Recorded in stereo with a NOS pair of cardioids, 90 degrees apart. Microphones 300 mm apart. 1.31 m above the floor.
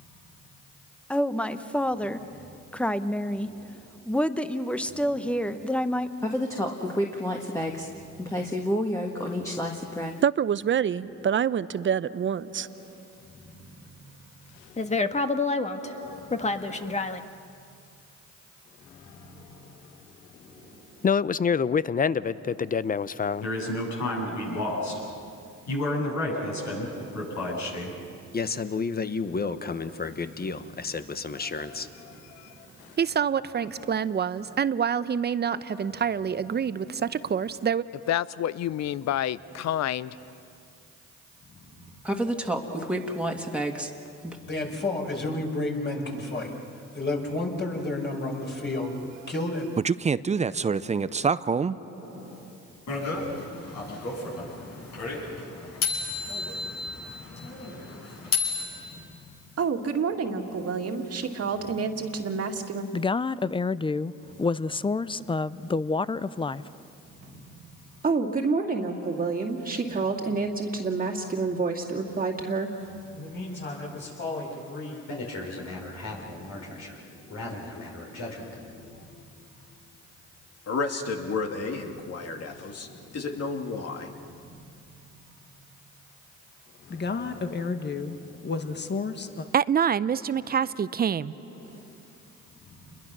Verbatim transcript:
"Oh, my Father," cried Mary, "would that you were still here, that I might..." Cover the top with whipped whites of eggs and place a raw yolk on each slice of bread. Supper was ready, but I went to bed at once. "It is very probable I won't," replied Lucian dryly. No, it was near the width and end of it that the dead man was found. "There is no time to be lost. You are in the right, husband," replied she. "Yes, I believe that you will come in for a good deal," I said with some assurance. He saw what Frank's plan was, and while he may not have entirely agreed with such a course, there was... If that's what you mean by kind... Cover the top with whipped whites of eggs. They had fought as only brave men can fight. They left one-third of their number on the field, killed it... But you can't do that sort of thing at Stockholm. I'm good. I'm gonna go for them. Ready? "Oh, good morning, Uncle William," she called in answer to the masculine. The god of Eridu was the source of the water of life. "Oh, good morning, Uncle William," she called in answer to the masculine voice that replied to her. In the meantime, it was folly to breed. Expenditure is a matter of habit and martyrdom, rather than a matter of judgment. "Arrested were they?" inquired Athos. "Is it known why?" The god of Eridu was the source of... At nine, Mister McCaskey came.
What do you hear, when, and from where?
1.1 s a woman speaking: 5° left, 1.1 m
6.2 s a woman speaking: 10° left, 2.0 m
10.2 s a woman speaking: 40° right, 0.6 m
14.8 s a woman speaking: 25° left, 1.6 m
21.0 s a man speaking: 30° left, 0.6 m
23.4 s a man speaking: 70° left, 9.5 m
28.3 s a man speaking: 30° left, 1.2 m
33.0 s a woman speaking: 35° right, 0.7 m
37.9 s a woman speaking: 60° left, 0.6 m
42.0 s a woman speaking: 5° right, 2.5 m
44.5 s a man speaking: 35° left, 5.5 m
49.8 s a man speaking: 25° right, 0.6 m
52.9 s a bicycle bell: 60° left, 9 m
59.6 s a woman speaking: 55° right, 2 m
62.9 s a woman speaking: 20° left, 0.5 m
68.0 s a woman speaking: 30° right, 2 m
73.1 s a man speaking: 40° left, 7 m
75.1 s a man speaking: 60° left, 6 m
80.7 s a man speaking: 55° left, 3 m
86.9 s a woman speaking: 35° left, 1.5 m
89.5 s a woman speaking: 30° right, 0.5 m